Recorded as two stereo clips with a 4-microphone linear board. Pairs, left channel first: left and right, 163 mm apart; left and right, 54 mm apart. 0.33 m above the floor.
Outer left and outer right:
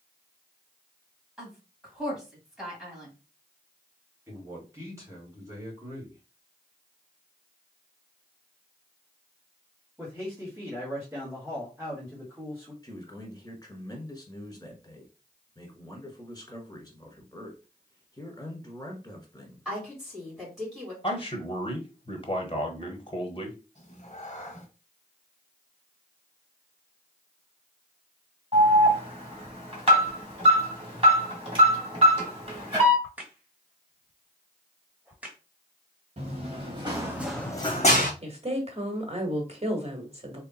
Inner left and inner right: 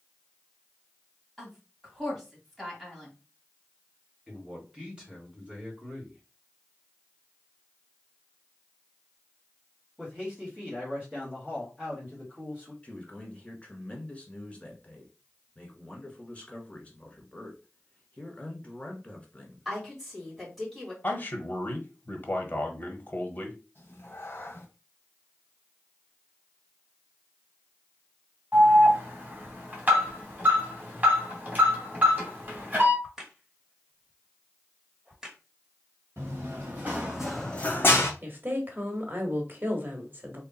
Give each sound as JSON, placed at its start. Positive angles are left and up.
{"t": 1.4, "sound": "a woman speaking", "side_deg": -5, "distance_m": 2.5}
{"t": 4.3, "sound": "a man speaking", "side_deg": -20, "distance_m": 2.0}
{"t": 10.0, "sound": "a man speaking", "side_deg": -15, "distance_m": 1.9}
{"t": 12.8, "sound": "a man speaking", "side_deg": 25, "distance_m": 1.2}
{"t": 19.6, "sound": "a woman speaking", "side_deg": 0, "distance_m": 3.0}
{"t": 21.0, "sound": "a man speaking", "side_deg": 30, "distance_m": 1.0}
{"t": 23.8, "sound": "a cat meowing", "side_deg": 40, "distance_m": 1.2}
{"t": 28.5, "sound": "an alarm", "side_deg": -35, "distance_m": 2.0}
{"t": 33.0, "sound": "a crack", "side_deg": -10, "distance_m": 1.2}
{"t": 36.2, "sound": "running footsteps", "side_deg": -45, "distance_m": 2.0}
{"t": 38.2, "sound": "a woman speaking", "side_deg": -40, "distance_m": 1.1}